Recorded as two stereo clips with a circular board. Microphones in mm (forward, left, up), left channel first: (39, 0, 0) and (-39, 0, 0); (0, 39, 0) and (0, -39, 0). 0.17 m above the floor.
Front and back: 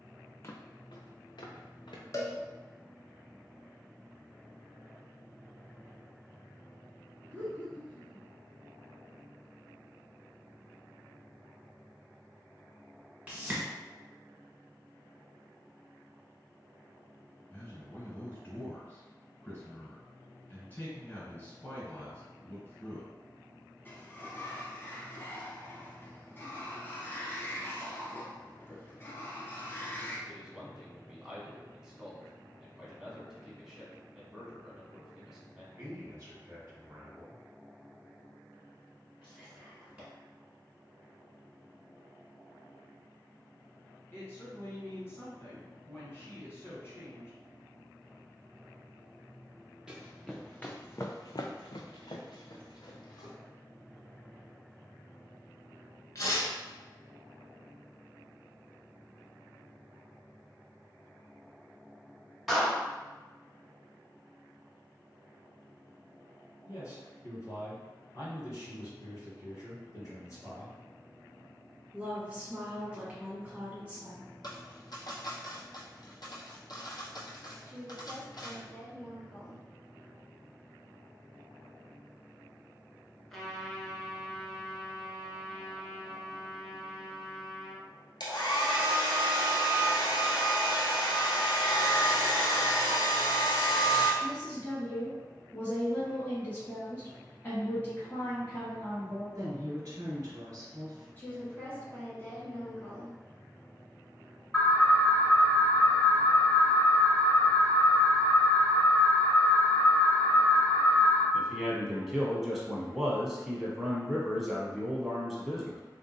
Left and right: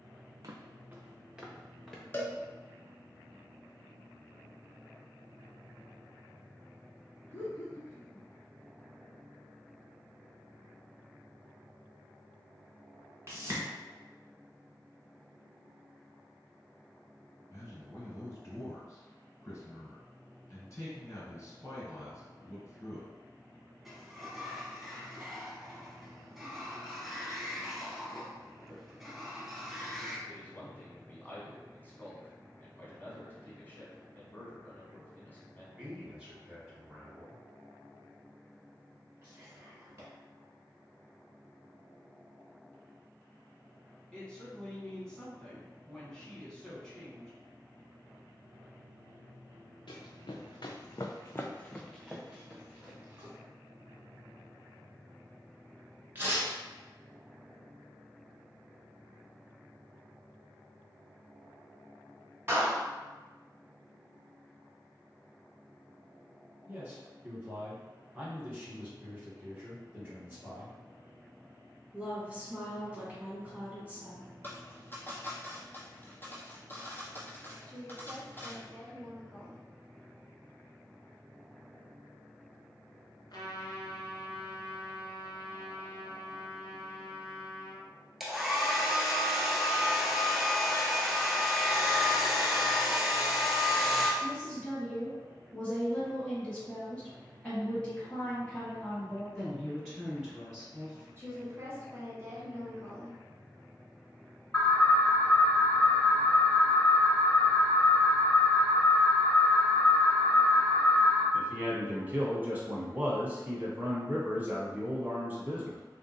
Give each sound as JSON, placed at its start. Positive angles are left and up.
{"t": 0.4, "sound": "footsteps", "azimuth_deg": -55, "distance_m": 0.5}
{"t": 2.1, "sound": "a cowbell", "azimuth_deg": 35, "distance_m": 0.7}
{"t": 7.3, "sound": "laughter", "azimuth_deg": 60, "distance_m": 1.3}
{"t": 13.3, "sound": "a whoosh", "azimuth_deg": -115, "distance_m": 1.3}
{"t": 17.5, "sound": "a man speaking", "azimuth_deg": 55, "distance_m": 2.0}
{"t": 23.9, "sound": "a sliding door", "azimuth_deg": -5, "distance_m": 0.8}
{"t": 30.3, "sound": "a man speaking", "azimuth_deg": 110, "distance_m": 1.2}
{"t": 35.7, "sound": "a man speaking", "azimuth_deg": -165, "distance_m": 1.2}
{"t": 39.2, "sound": "whispering", "azimuth_deg": -115, "distance_m": 1.6}
{"t": 44.1, "sound": "a woman speaking", "azimuth_deg": 20, "distance_m": 1.6}
{"t": 49.9, "sound": "running footsteps", "azimuth_deg": 100, "distance_m": 0.8}
{"t": 56.1, "sound": "tearing paper", "azimuth_deg": -30, "distance_m": 1.1}
{"t": 62.5, "sound": "a clap", "azimuth_deg": -95, "distance_m": 1.5}
{"t": 66.7, "sound": "a man speaking", "azimuth_deg": -25, "distance_m": 2.0}
{"t": 71.9, "sound": "a woman speaking", "azimuth_deg": -130, "distance_m": 1.4}
{"t": 74.4, "sound": "a dropped coin", "azimuth_deg": 30, "distance_m": 0.9}
{"t": 77.7, "sound": "a woman speaking", "azimuth_deg": 25, "distance_m": 1.3}
{"t": 83.3, "sound": "a trumpet", "azimuth_deg": 85, "distance_m": 1.2}
{"t": 88.2, "sound": "a hair dryer", "azimuth_deg": 0, "distance_m": 0.8}
{"t": 94.2, "sound": "a woman speaking", "azimuth_deg": 30, "distance_m": 1.3}
{"t": 99.3, "sound": "a woman speaking", "azimuth_deg": 170, "distance_m": 1.3}
{"t": 101.2, "sound": "a woman speaking", "azimuth_deg": -55, "distance_m": 1.6}
{"t": 104.5, "sound": "an alarm", "azimuth_deg": 50, "distance_m": 1.8}
{"t": 111.3, "sound": "a man speaking", "azimuth_deg": -95, "distance_m": 1.0}